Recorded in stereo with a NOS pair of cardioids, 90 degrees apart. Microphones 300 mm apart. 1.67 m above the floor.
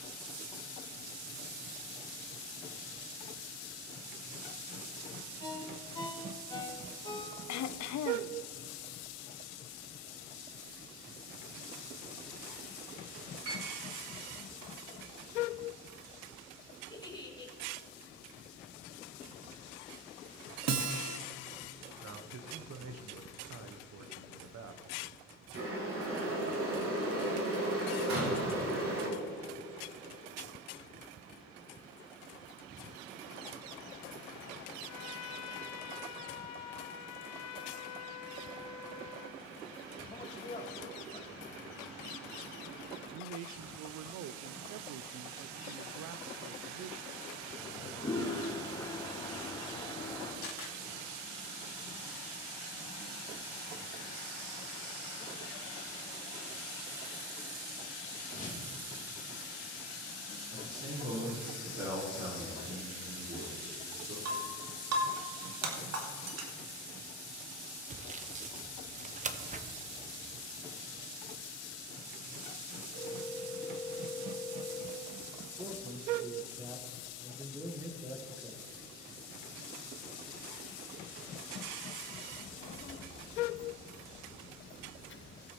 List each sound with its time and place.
5.4 s a ringtone: 15° left, 3.5 m
7.5 s throat clearing: 70° left, 0.6 m
13.4 s a piano: 55° right, 4.5 m
16.9 s a giggle: 15° left, 3 m
20.7 s a guitar: 60° right, 1.1 m
22.0 s a man speaking: 55° right, 1.1 m
25.6 s boiling: 50° right, 4 m
28.1 s a door slam: 70° right, 4 m
34.9 s a trumpet: 60° left, 0.9 m
40.1 s a man speaking: 25° left, 3.5 m
42.9 s a man speaking: 70° right, 0.5 m
47.6 s a toilet flushing: 15° left, 3.5 m
50.4 s a camera shutter: 45° left, 3 m
58.3 s a whoosh: 25° left, 2.5 m
60.5 s a man speaking: 50° right, 5 m
64.2 s breaking glass: 65° right, 2.5 m
67.9 s sawing: 25° right, 1.0 m
72.9 s a phone ringing: 65° right, 3.5 m
75.6 s a man speaking: 10° right, 1.7 m
82.3 s a child speaking: 40° left, 1.5 m